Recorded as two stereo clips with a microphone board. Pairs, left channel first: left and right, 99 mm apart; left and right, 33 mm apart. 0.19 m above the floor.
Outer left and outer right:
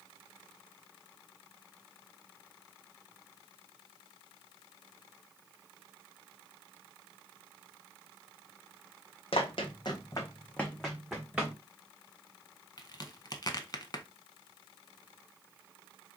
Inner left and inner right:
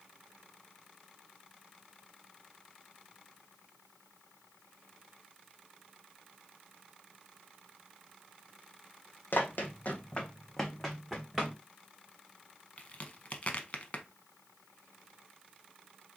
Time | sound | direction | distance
9.3 | running footsteps | 75° left (ahead or behind) | 0.7 m
12.8 | a crack | 45° left (ahead or behind) | 0.5 m